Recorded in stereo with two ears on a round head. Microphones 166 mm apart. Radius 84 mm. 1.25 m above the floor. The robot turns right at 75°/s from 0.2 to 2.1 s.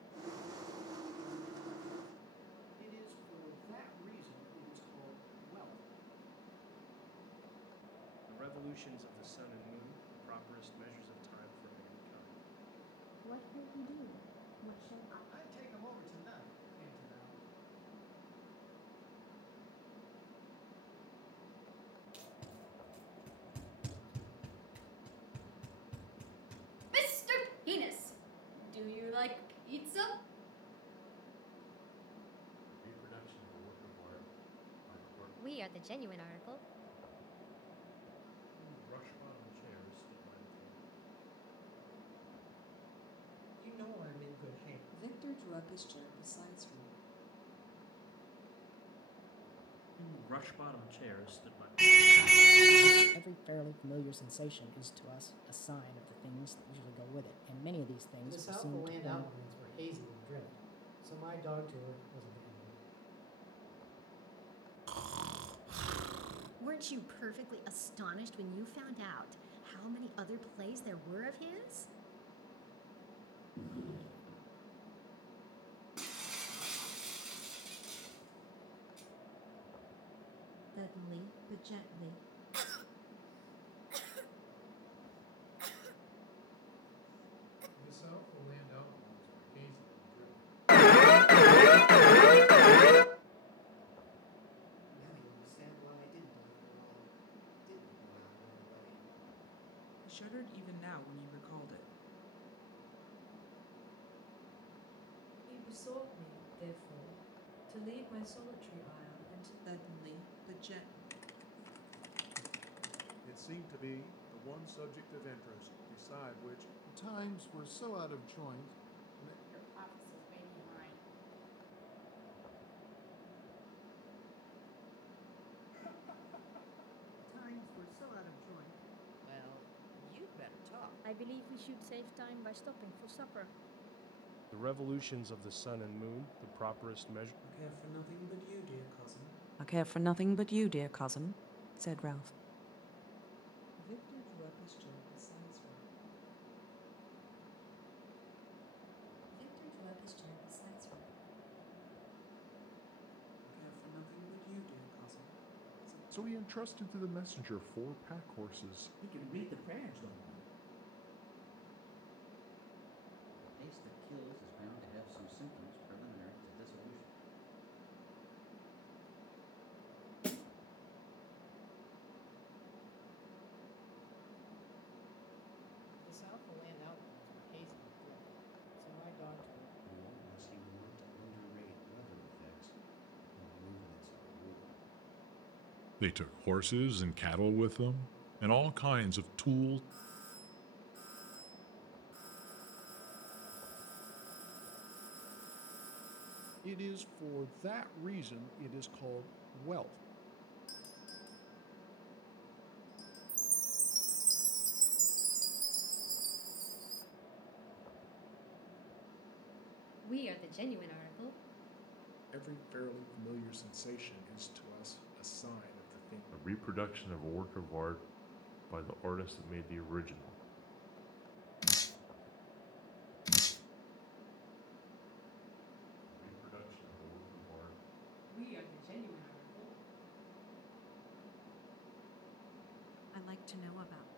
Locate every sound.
2.8 s a man speaking: 10° right (ahead or behind), 9 m
8.3 s a man speaking: 55° right (ahead or behind), 2 m
13.2 s a woman speaking: 65° left (ahead or behind), 2 m
15.3 s a man speaking: 5° left (ahead or behind), 9.5 m
22.1 s tape being pulled: 5° right (ahead or behind), 8 m
26.9 s a shout: 65° right (ahead or behind), 2.5 m
32.7 s a man speaking: 25° left (ahead or behind), 4 m
35.4 s a woman speaking: centre (ahead or behind), 0.7 m
38.6 s a man speaking: 60° left (ahead or behind), 5 m
43.6 s a woman speaking: 30° right (ahead or behind), 5 m
44.9 s a woman speaking: 25° left (ahead or behind), 3 m
50.0 s a man speaking: 80° left, 2 m
51.8 s a car horn: 5° right (ahead or behind), 5.5 m
53.1 s a man speaking: 25° left (ahead or behind), 0.7 m
58.2 s a man speaking: 25° right (ahead or behind), 4 m
64.9 s snoring: 70° right (ahead or behind), 0.9 m
66.6 s a woman speaking: 80° right, 1.4 m
73.6 s a drawer: 30° left (ahead or behind), 4 m
76.0 s breaking glass: 5° right (ahead or behind), 5 m
80.7 s a woman speaking: 70° right (ahead or behind), 1.3 m
82.5 s a cough: 60° right (ahead or behind), 1.3 m
87.8 s a man speaking: 65° left (ahead or behind), 5.5 m
90.7 s an alarm: 55° left (ahead or behind), 0.6 m
94.9 s a man speaking: 55° left (ahead or behind), 5.5 m
100.0 s a woman speaking: 80° left, 1.8 m
105.5 s a woman speaking: centre (ahead or behind), 5.5 m
109.7 s a woman speaking: 60° right (ahead or behind), 3 m
111.1 s writing: 15° left (ahead or behind), 0.8 m
113.2 s a man speaking: 15° left (ahead or behind), 1.5 m
116.9 s a man speaking: 25° left (ahead or behind), 1.1 m
119.5 s a woman speaking: 10° right (ahead or behind), 8.5 m
125.7 s laughter: 45° left (ahead or behind), 1.6 m
127.2 s a man speaking: 60° left (ahead or behind), 1.2 m
129.2 s a woman speaking: 40° right (ahead or behind), 1.2 m
131.0 s a woman speaking: 55° right (ahead or behind), 0.8 m
134.5 s a man speaking: 25° right (ahead or behind), 0.5 m
137.4 s a woman speaking: 60° left (ahead or behind), 5 m
139.6 s a woman speaking: 5° left (ahead or behind), 0.6 m
143.8 s a woman speaking: 30° left (ahead or behind), 1.5 m
149.3 s a woman speaking: 30° right (ahead or behind), 8 m
153.4 s a woman speaking: 75° left (ahead or behind), 3 m
156.1 s a man speaking: 10° right (ahead or behind), 0.8 m
159.0 s a man speaking: 35° right (ahead or behind), 2.5 m
163.4 s a man speaking: 60° right (ahead or behind), 2 m
170.2 s a snare drum: 5° left (ahead or behind), 1.5 m
176.0 s a man speaking: 35° left (ahead or behind), 2 m
179.8 s a man speaking: 40° left (ahead or behind), 2.5 m
186.0 s a man speaking: 70° right (ahead or behind), 0.5 m
189.9 s a doorbell: 10° right (ahead or behind), 10 m
196.6 s a man speaking: 40° right (ahead or behind), 0.8 m
200.7 s a doorbell: 65° left (ahead or behind), 6.5 m
203.3 s a chime: 25° right (ahead or behind), 1.4 m
210.0 s a woman speaking: 45° left (ahead or behind), 1.9 m
212.3 s a man speaking: 55° left (ahead or behind), 1.9 m
216.3 s a man speaking: 10° left (ahead or behind), 1.0 m
221.6 s dripping: 20° left (ahead or behind), 0.8 m
226.1 s a man speaking: 20° left (ahead or behind), 6.5 m
228.3 s a woman speaking: 15° left (ahead or behind), 8.5 m
233.1 s a woman speaking: 80° left, 1.0 m